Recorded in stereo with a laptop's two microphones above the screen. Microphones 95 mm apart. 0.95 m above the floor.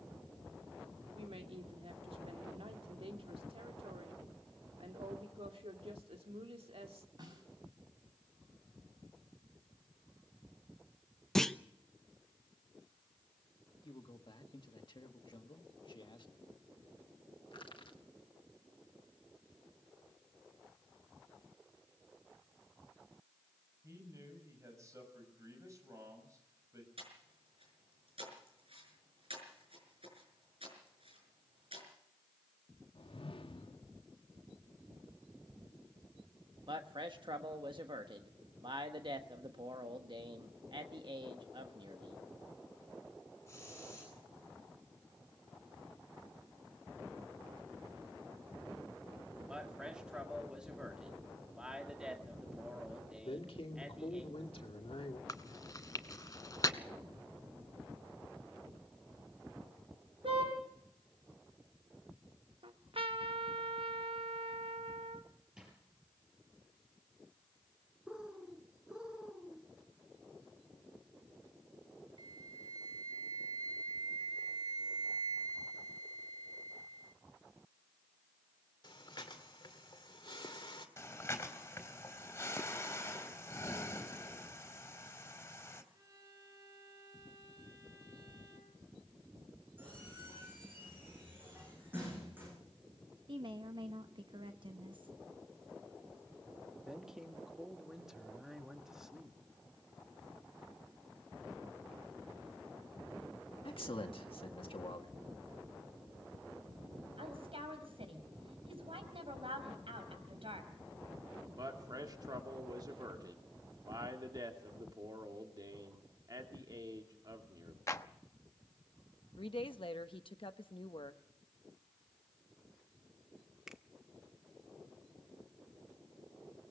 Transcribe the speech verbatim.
We may even have to spend the night in dangerous territory, and all because you're just as mulish as... You will go back into that terrible jungle? She asked. He knew he had suffered grievous wrongs, but... But fresh trouble was averted by the death of the poor old dame at the age of nearly. But fresh trouble was averted by the death of the poor old dame. Then came at cold the age. winter, and I. He may or may not be correct in this. Then came cold winter, and I went to sleep. Excellent, said Mister Wog. I will scour the city. His wife never allowed him out after dark. But fresh trouble was averted by the death of the poor old dame at the age of nearly. Three days later, he took up his new work.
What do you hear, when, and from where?
1.1 s a woman speaking: 80° right, 1.8 m
7.2 s a snare drum: 50° right (ahead or behind), 6 m
11.3 s a clunk: 5° left (ahead or behind), 0.8 m
13.8 s a man speaking: 50° left (ahead or behind), 1.9 m
17.5 s crushing: 60° left (ahead or behind), 1.6 m
23.8 s a man speaking: 30° right (ahead or behind), 6 m
27.0 s breathing: 70° right (ahead or behind), 5.5 m
33.0 s a whoosh: 65° left (ahead or behind), 0.6 m
36.7 s a man speaking: 55° right (ahead or behind), 1.2 m
43.5 s a hiss: 30° left (ahead or behind), 10 m
49.5 s a man speaking: 10° right (ahead or behind), 2 m
53.2 s a man speaking: 75° left (ahead or behind), 2.5 m
55.3 s chewing: 40° left (ahead or behind), 1.5 m
60.2 s a car horn: 70° right (ahead or behind), 7.5 m
62.6 s a trumpet: 70° right (ahead or behind), 0.9 m
65.6 s a drawer: 5° right (ahead or behind), 5.5 m
68.1 s a bird: 10° right (ahead or behind), 2.0 m
72.2 s a flute: 45° right (ahead or behind), 0.6 m
78.8 s breathing: 50° left (ahead or behind), 2 m
81.0 s breathing: 25° left (ahead or behind), 3 m
85.9 s a violin: 35° right (ahead or behind), 9.5 m
89.8 s a squeak: 20° right (ahead or behind), 9.5 m
93.3 s a woman speaking: 60° right (ahead or behind), 1.1 m
96.8 s a man speaking: 5° right (ahead or behind), 2 m
103.7 s a man speaking: 65° left (ahead or behind), 1.8 m
107.2 s a woman speaking: 75° right (ahead or behind), 4.5 m
111.6 s a man speaking: 45° right (ahead or behind), 2.5 m
117.9 s a clap: 30° left (ahead or behind), 1.0 m
119.4 s a woman speaking: 60° left (ahead or behind), 1.1 m
123.7 s a finger snap: 5° right (ahead or behind), 0.6 m